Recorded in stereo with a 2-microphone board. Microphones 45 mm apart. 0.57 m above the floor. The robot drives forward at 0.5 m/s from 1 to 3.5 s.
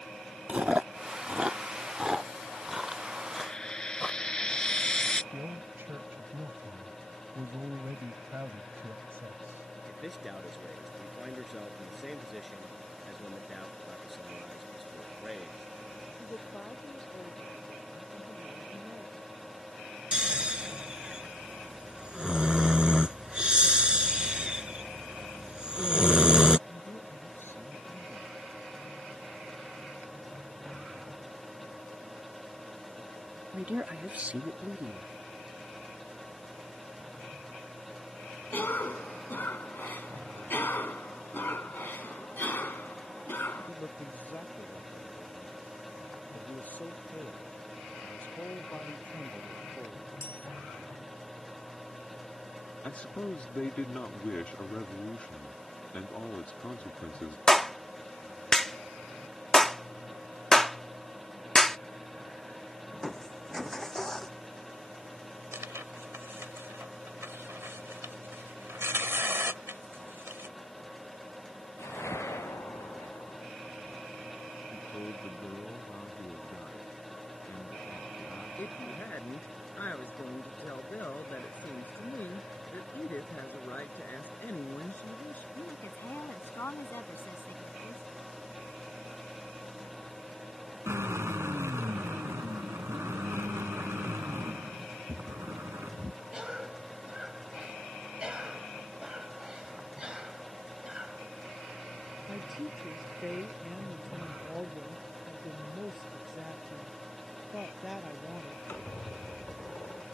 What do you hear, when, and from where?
0.5 s chewing: 30° right (ahead or behind); by 4.2 s 10° right (ahead or behind)
3.4 s frying: 20° left (ahead or behind)
5.3 s a man speaking: 55° right (ahead or behind)
9.9 s a man speaking: centre (ahead or behind)
16.2 s a woman speaking: 20° left (ahead or behind)
20.1 s snoring: 25° right (ahead or behind)
26.7 s a man speaking: 55° left (ahead or behind)
33.5 s a man speaking: 30° right (ahead or behind)
38.5 s a cough: 50° left (ahead or behind)
43.7 s a man speaking: 40° left (ahead or behind)
50.2 s a chime: 55° left (ahead or behind)
52.8 s a man speaking: 30° left (ahead or behind)
57.5 s a clap: 15° left (ahead or behind)
62.9 s crushing: 10° left (ahead or behind)
65.5 s tearing paper: 65° right (ahead or behind)
71.8 s a whoosh: 80° left
74.7 s a man speaking: 50° left (ahead or behind)
78.6 s a woman speaking: 40° left (ahead or behind)
85.5 s a woman speaking: 55° left (ahead or behind)
90.9 s a drill: 75° right (ahead or behind)
96.3 s a cough: 20° right (ahead or behind)
102.3 s a woman speaking: 10° right (ahead or behind)
108.7 s a squeak: 60° left (ahead or behind)